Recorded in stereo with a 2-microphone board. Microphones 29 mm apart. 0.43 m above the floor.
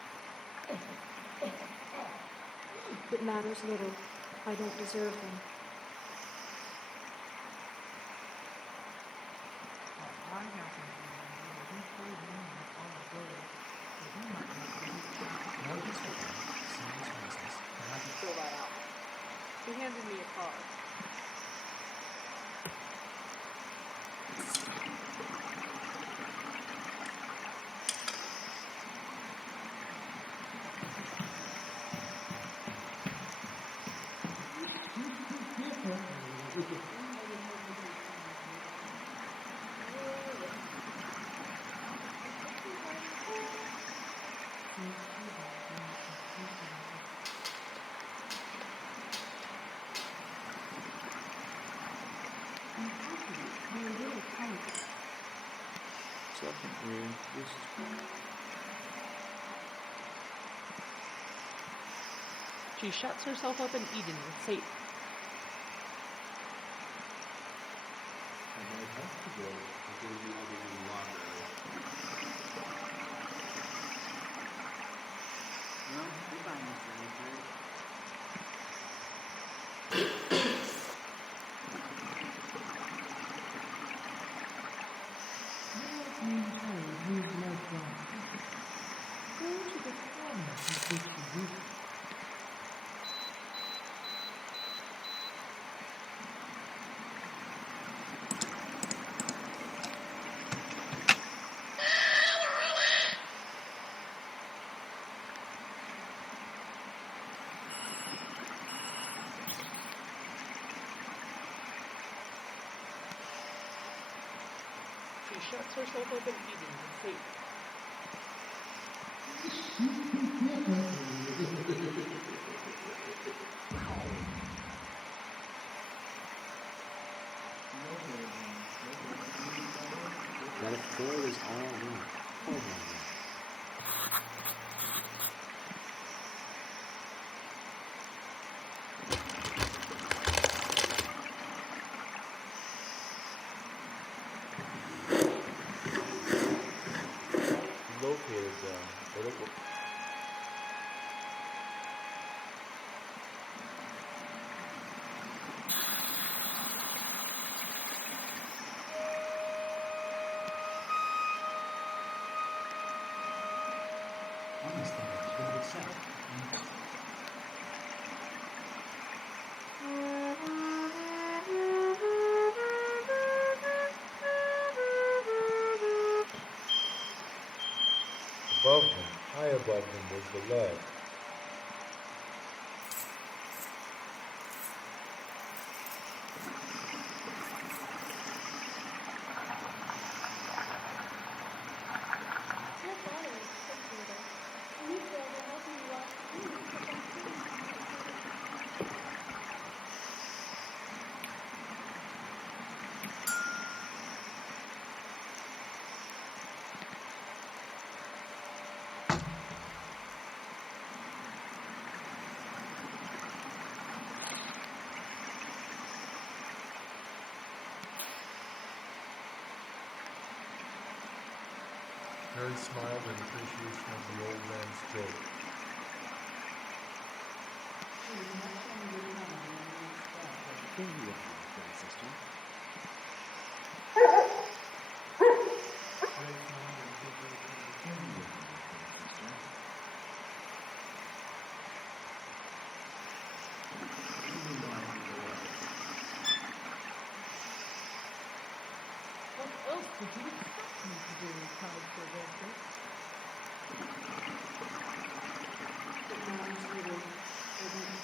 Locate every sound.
0.7 s a shout: 80° left, 8 m; by 3.0 s 65° left (ahead or behind), 7 m
3.1 s a woman speaking: 15° left (ahead or behind), 1.3 m
10.0 s a woman speaking: 70° left (ahead or behind), 4 m
15.6 s a man speaking: 15° right (ahead or behind), 3.5 m
18.2 s a woman speaking: 20° right (ahead or behind), 0.9 m
22.6 s a drawer: 85° right, 0.6 m
24.4 s a pop: 20° left (ahead or behind), 8.5 m
30.8 s running footsteps: 85° left, 3 m; by 34.3 s 50° left (ahead or behind), 5 m
34.4 s laughter: 80° left, 5.5 m
36.9 s a woman speaking: 10° left (ahead or behind), 6.5 m
39.8 s a woman speaking: 15° left (ahead or behind), 1.3 m
43.3 s a piano: 45° left (ahead or behind), 9.5 m
44.7 s a woman speaking: 65° left (ahead or behind), 5.5 m
47.2 s a gunshot: 10° right (ahead or behind), 1.9 m
52.8 s a woman speaking: 50° left (ahead or behind), 3 m
54.7 s a clink: 5° right (ahead or behind), 5 m
56.3 s a man speaking: 15° right (ahead or behind), 0.8 m
57.8 s a snare drum: 15° left (ahead or behind), 6.5 m
62.8 s a woman speaking: 30° left (ahead or behind), 0.8 m
68.5 s a man speaking: 65° left (ahead or behind), 8 m
69.8 s a man speaking: 10° left (ahead or behind), 4.5 m
75.9 s a man speaking: 10° left (ahead or behind), 3.5 m
79.9 s throat clearing: 20° left (ahead or behind), 0.6 m
85.7 s a woman speaking: 75° left (ahead or behind), 4 m
90.6 s crumpling: 15° left (ahead or behind), 3 m
93.0 s an alarm: 25° left (ahead or behind), 6.5 m
98.3 s typing on a keyboard: 20° right (ahead or behind), 0.5 m
101.8 s a shout: 15° right (ahead or behind), 2 m
107.7 s a doorbell: 65° left (ahead or behind), 4.5 m
109.5 s a clunk: 40° left (ahead or behind), 4 m
115.2 s a woman speaking: 20° right (ahead or behind), 1.4 m
119.3 s laughter: 45° left (ahead or behind), 6 m
123.7 s an explosion: 10° left (ahead or behind), 1.1 m
127.7 s a man speaking: 35° left (ahead or behind), 5 m
130.6 s a man speaking: 5° left (ahead or behind), 1.4 m
132.4 s a whoosh: 55° left (ahead or behind), 6.5 m
133.8 s writing: 50° left (ahead or behind), 0.6 m
139.1 s a crack: 20° right (ahead or behind), 1.2 m
144.6 s a drawer: 5° left (ahead or behind), 4 m
147.9 s a man speaking: 25° right (ahead or behind), 1.2 m
149.6 s a trumpet: 45° left (ahead or behind), 4 m
155.7 s a hiss: 50° left (ahead or behind), 2.0 m
158.9 s a flute: 10° left (ahead or behind), 5.5 m
164.6 s a man speaking: 25° left (ahead or behind), 4 m
166.5 s a cowbell: 65° left (ahead or behind), 3 m
169.8 s a flute: 20° left (ahead or behind), 0.5 m
176.3 s a fire alarm: 50° left (ahead or behind), 2.5 m
178.5 s a man speaking: 5° right (ahead or behind), 1.7 m
182.8 s keys jangling: 15° right (ahead or behind), 3 m
189.3 s boiling: 50° left (ahead or behind), 5.5 m
192.8 s a woman speaking: 50° left (ahead or behind), 2 m
198.8 s a finger snap: 55° left (ahead or behind), 1.7 m
203.3 s a bell: 10° left (ahead or behind), 1.4 m
209.1 s knocking: 20° left (ahead or behind), 0.9 m
214.2 s a camera shutter: 75° left (ahead or behind), 8.5 m
218.0 s crushing: 70° left (ahead or behind), 9 m
222.3 s a man speaking: 10° left (ahead or behind), 2.5 m
228.0 s a woman speaking: 20° left (ahead or behind), 6.5 m
230.8 s a woman speaking: 25° left (ahead or behind), 0.8 m
234.0 s a dog barking: 85° left, 1.9 m
236.2 s a man speaking: 80° left, 5.5 m
237.8 s a woman speaking: 55° left (ahead or behind), 4.5 m
244.2 s a man speaking: 55° left (ahead or behind), 7 m
246.2 s a violin: 25° left (ahead or behind), 0.5 m
249.4 s a woman speaking: 50° left (ahead or behind), 1.5 m
256.1 s a woman speaking: 10° left (ahead or behind), 9 m